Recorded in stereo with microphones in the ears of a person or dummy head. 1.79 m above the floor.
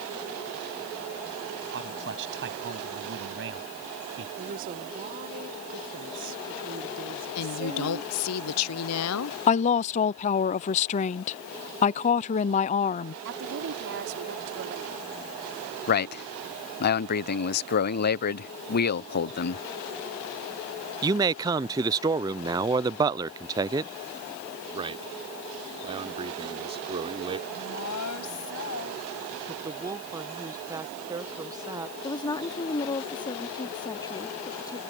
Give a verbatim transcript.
Otto clutched tight hold of the wooden rail. He... There's a wide difference between the days. And you don't see the tree now? I lost all power of restraint. I caught her in my arm. At the meeting Paris, we went to a lake. Right. My own breathing was growing labored. We'll hold them. You may come to the storeroom now, or the butler can take it. Right. My own breathing is growing labored. But the wolf on whose back Scarecrow sat... It was not until the middle of the seventeenth century that the two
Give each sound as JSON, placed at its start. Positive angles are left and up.
{"t": 1.7, "sound": "a man speaking", "side_deg": -60}
{"t": 4.4, "sound": "a woman speaking", "side_deg": -40}
{"t": 7.3, "sound": "a woman speaking", "side_deg": 80}
{"t": 9.5, "sound": "a woman speaking", "side_deg": 40}
{"t": 13.2, "sound": "a woman speaking", "side_deg": -60}
{"t": 15.9, "sound": "a man speaking", "side_deg": 45}
{"t": 21.0, "sound": "a man speaking", "side_deg": -20}
{"t": 24.7, "sound": "a man speaking", "side_deg": -25}
{"t": 27.5, "sound": "a woman speaking", "side_deg": 85}
{"t": 29.5, "sound": "a woman speaking", "side_deg": -15}
{"t": 32.0, "sound": "a woman speaking", "side_deg": 20}